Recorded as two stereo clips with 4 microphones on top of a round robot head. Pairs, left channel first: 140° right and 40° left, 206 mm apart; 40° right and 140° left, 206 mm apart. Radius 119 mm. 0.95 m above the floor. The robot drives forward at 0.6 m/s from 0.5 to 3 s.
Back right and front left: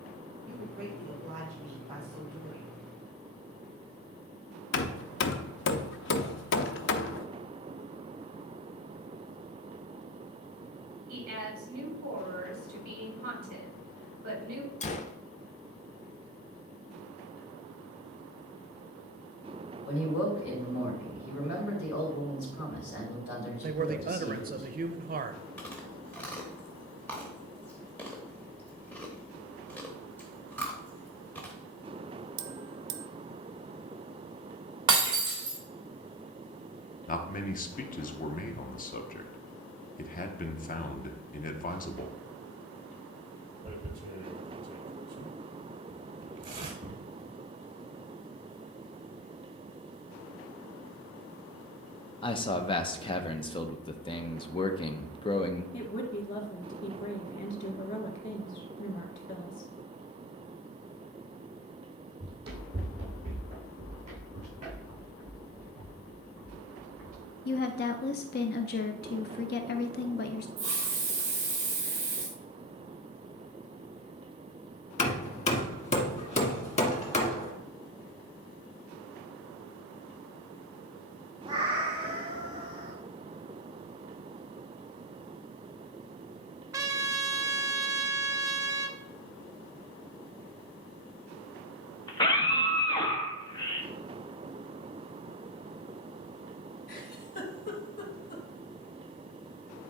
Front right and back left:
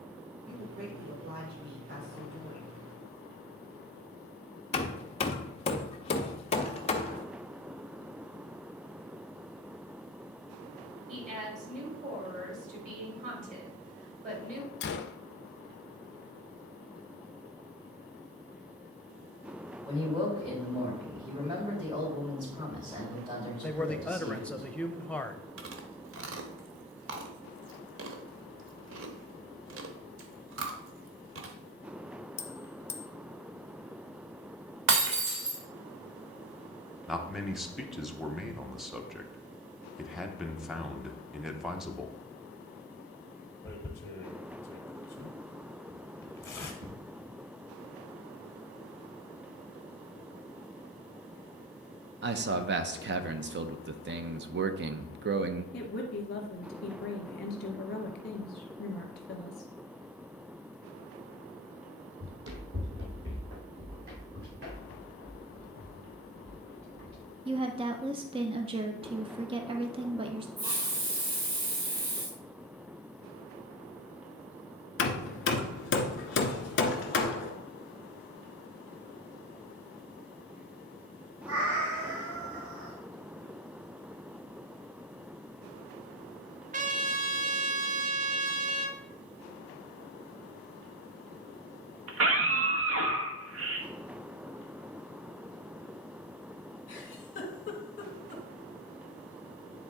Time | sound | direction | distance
0.5 | a woman speaking | 90° left | 3.5 m
4.7 | hammering | 105° right | 0.6 m
11.1 | a woman speaking | 90° left | 4 m
14.8 | a gunshot | 80° right | 0.6 m
19.9 | a man speaking | 155° right | 3.5 m
23.6 | a man speaking | 40° left | 0.8 m
25.6 | chewing | 140° left | 0.9 m
32.4 | a bell | 35° left | 0.7 m
34.9 | breaking glass | 110° left | 2 m
37.1 | a man speaking | 135° right | 0.9 m
43.6 | tearing paper | 15° left | 0.8 m
46.8 | an explosion | 120° left | 3.5 m
52.2 | a man speaking | 160° left | 0.7 m
55.7 | a woman speaking | 85° right | 1.8 m
62.2 | running footsteps | 110° left | 1.9 m
67.5 | a woman speaking | 160° right | 0.6 m
70.6 | a hiss | 70° left | 3.5 m
75.0 | hammering | 80° right | 1.3 m
81.5 | a cat meowing | 110° left | 2 m
86.7 | a trumpet | 110° left | 0.9 m
92.1 | a scream | 150° left | 1.5 m
96.9 | a giggle | 90° right | 1.9 m